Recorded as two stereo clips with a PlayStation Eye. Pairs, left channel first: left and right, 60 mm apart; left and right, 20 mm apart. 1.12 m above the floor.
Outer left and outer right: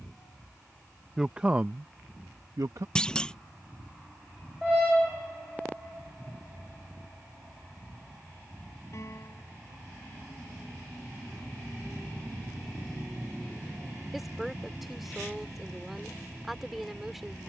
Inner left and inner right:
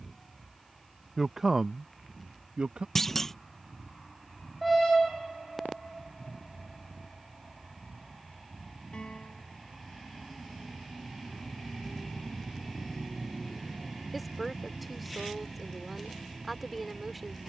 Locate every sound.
1.2 s a man speaking: 5° right (ahead or behind); by 2.9 s 65° right (ahead or behind)
3.0 s a clunk: 15° left (ahead or behind)
8.9 s a piano: 60° left (ahead or behind)
14.1 s a woman speaking: centre (ahead or behind)